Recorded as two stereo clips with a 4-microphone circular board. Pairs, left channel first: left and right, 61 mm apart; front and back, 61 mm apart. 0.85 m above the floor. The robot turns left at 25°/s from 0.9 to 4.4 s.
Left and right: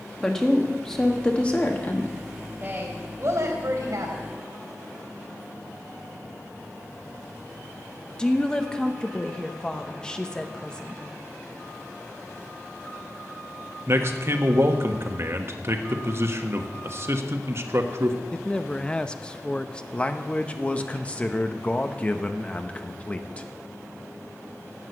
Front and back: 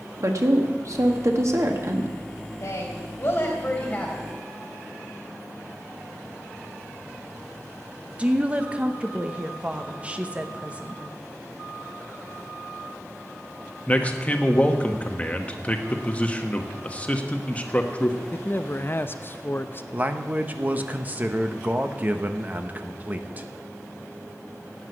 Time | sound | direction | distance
0.2 | a woman speaking | 170° left | 1.5 m
2.6 | a woman speaking | 35° right | 4 m
8.2 | a woman speaking | 145° left | 0.9 m
13.9 | a man speaking | 60° right | 1.2 m
18.3 | a man speaking | 25° left | 0.6 m
19.9 | a man speaking | 140° left | 0.9 m